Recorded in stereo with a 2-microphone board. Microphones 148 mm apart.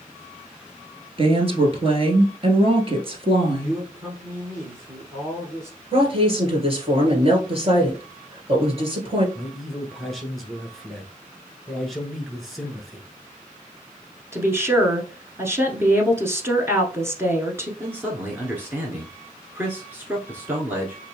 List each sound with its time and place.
1.2 s a woman speaking: 40° right (ahead or behind), 1.4 m
3.6 s a man speaking: 15° right (ahead or behind), 1.9 m
5.9 s a woman speaking: 40° right (ahead or behind), 2 m
9.3 s a man speaking: centre (ahead or behind), 1.1 m
14.3 s a woman speaking: 20° right (ahead or behind), 1.1 m
17.8 s a man speaking: 15° right (ahead or behind), 1.2 m